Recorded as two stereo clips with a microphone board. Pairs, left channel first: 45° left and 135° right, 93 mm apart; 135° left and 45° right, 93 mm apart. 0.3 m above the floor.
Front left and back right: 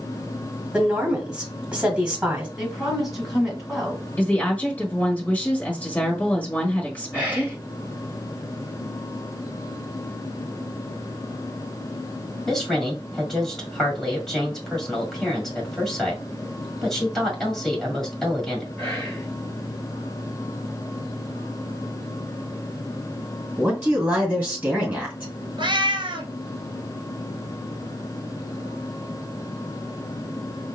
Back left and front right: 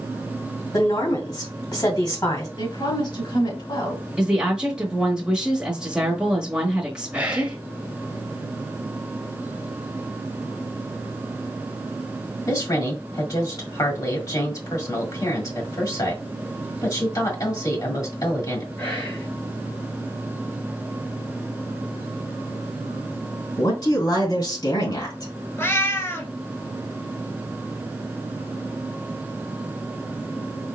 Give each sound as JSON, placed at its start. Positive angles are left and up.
{"t": 0.7, "sound": "a woman speaking", "azimuth_deg": 155, "distance_m": 2.0}
{"t": 2.6, "sound": "a woman speaking", "azimuth_deg": 140, "distance_m": 2.0}
{"t": 4.2, "sound": "a woman speaking", "azimuth_deg": 15, "distance_m": 1.2}
{"t": 7.1, "sound": "whispering", "azimuth_deg": -90, "distance_m": 1.1}
{"t": 12.5, "sound": "a woman speaking", "azimuth_deg": 130, "distance_m": 1.8}
{"t": 18.8, "sound": "whispering", "azimuth_deg": 100, "distance_m": 1.7}
{"t": 23.6, "sound": "a man speaking", "azimuth_deg": 155, "distance_m": 2.5}
{"t": 25.6, "sound": "a cat meowing", "azimuth_deg": -165, "distance_m": 0.8}